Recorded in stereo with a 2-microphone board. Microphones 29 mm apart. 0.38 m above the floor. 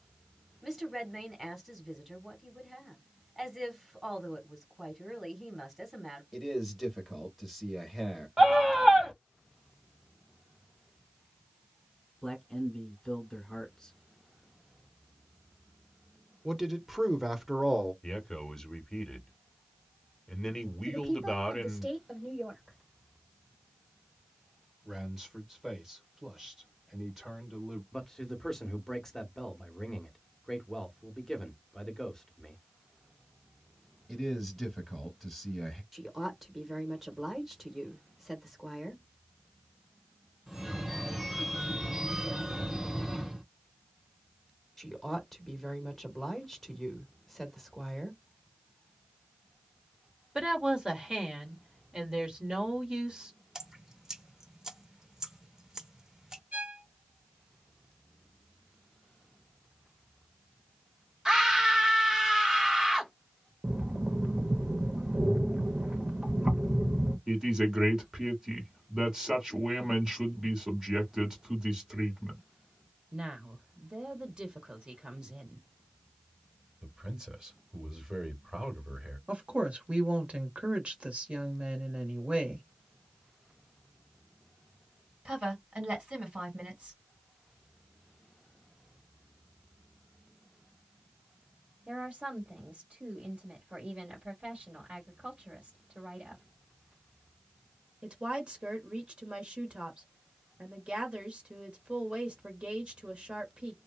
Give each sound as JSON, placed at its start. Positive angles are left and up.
{"t": 0.6, "sound": "a woman speaking", "side_deg": -10, "distance_m": 1.5}
{"t": 6.3, "sound": "a man speaking", "side_deg": -10, "distance_m": 1.5}
{"t": 8.4, "sound": "a scream", "side_deg": -20, "distance_m": 1.2}
{"t": 12.2, "sound": "a man speaking", "side_deg": 25, "distance_m": 1.4}
{"t": 16.4, "sound": "a man speaking", "side_deg": -10, "distance_m": 0.8}
{"t": 18.0, "sound": "a man speaking", "side_deg": 20, "distance_m": 0.9}
{"t": 20.9, "sound": "a woman speaking", "side_deg": -10, "distance_m": 1.5}
{"t": 24.9, "sound": "a man speaking", "side_deg": -10, "distance_m": 1.2}
{"t": 27.9, "sound": "a man speaking", "side_deg": 15, "distance_m": 0.9}
{"t": 34.1, "sound": "a man speaking", "side_deg": 0, "distance_m": 1.3}
{"t": 35.9, "sound": "a woman speaking", "side_deg": -5, "distance_m": 1.3}
{"t": 40.5, "sound": "a phone ringing", "side_deg": -20, "distance_m": 1.0}
{"t": 44.8, "sound": "a woman speaking", "side_deg": 10, "distance_m": 1.1}
{"t": 50.4, "sound": "a woman speaking", "side_deg": -30, "distance_m": 1.5}
{"t": 53.5, "sound": "dripping", "side_deg": -20, "distance_m": 0.5}
{"t": 56.5, "sound": "a violin", "side_deg": -80, "distance_m": 1.4}
{"t": 61.2, "sound": "a scream", "side_deg": -25, "distance_m": 1.0}
{"t": 63.6, "sound": "breathing", "side_deg": -40, "distance_m": 0.8}
{"t": 67.3, "sound": "a woman speaking", "side_deg": -20, "distance_m": 1.4}
{"t": 73.1, "sound": "a woman speaking", "side_deg": -35, "distance_m": 1.0}
{"t": 76.8, "sound": "a man speaking", "side_deg": -25, "distance_m": 1.4}
{"t": 79.3, "sound": "a woman speaking", "side_deg": -45, "distance_m": 1.1}
{"t": 85.2, "sound": "a woman speaking", "side_deg": -50, "distance_m": 2.0}
{"t": 91.9, "sound": "a woman speaking", "side_deg": -45, "distance_m": 1.7}
{"t": 98.0, "sound": "a woman speaking", "side_deg": -40, "distance_m": 1.0}